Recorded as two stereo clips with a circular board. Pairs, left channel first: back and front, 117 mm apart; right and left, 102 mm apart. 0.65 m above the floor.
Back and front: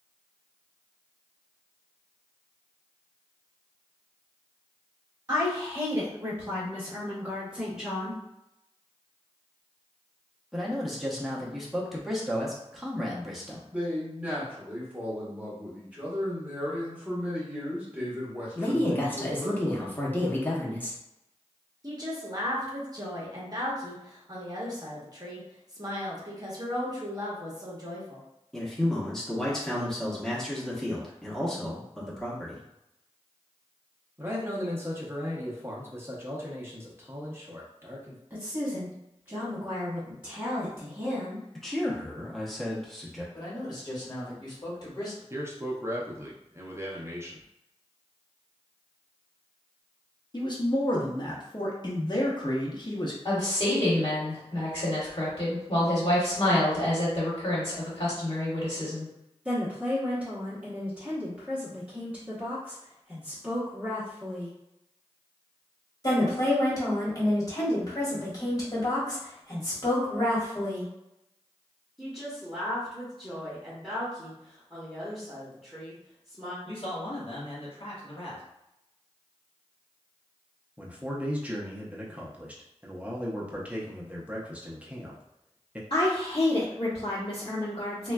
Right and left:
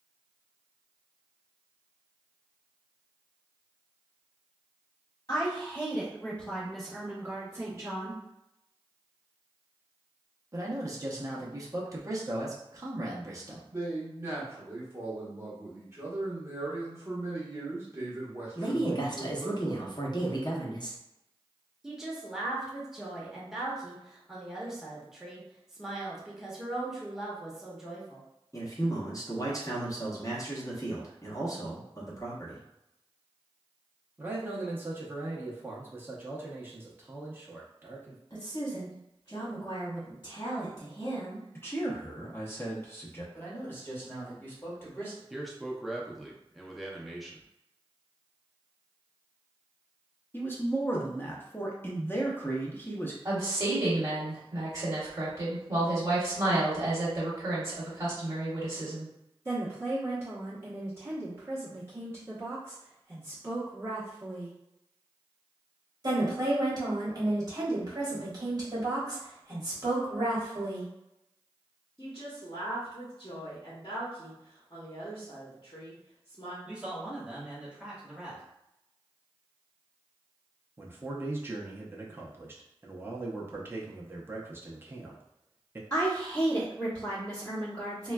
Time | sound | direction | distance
5.3 | a woman speaking | 60° right | 1.3 m
10.5 | a man speaking | 85° left | 0.7 m
13.7 | a man speaking | 65° left | 1.1 m
18.6 | a woman speaking | 110° right | 0.8 m
21.8 | a woman speaking | 5° left | 0.8 m
28.5 | a man speaking | 100° right | 0.9 m
34.2 | a man speaking | 45° left | 0.6 m
38.3 | a woman speaking | 70° right | 1.5 m
41.5 | a man speaking | 95° right | 0.7 m
43.3 | a man speaking | 150° right | 1.3 m
45.3 | a man speaking | 5° right | 0.5 m
50.3 | a man speaking | 150° right | 0.7 m
53.2 | a woman speaking | 140° left | 1.2 m
59.5 | a woman speaking | 60° left | 0.9 m
66.0 | a woman speaking | 130° left | 1.4 m
72.0 | a woman speaking | 85° right | 0.9 m
76.7 | a man speaking | 165° left | 1.1 m
80.8 | a man speaking | 60° left | 0.6 m
85.9 | a woman speaking | 145° right | 1.0 m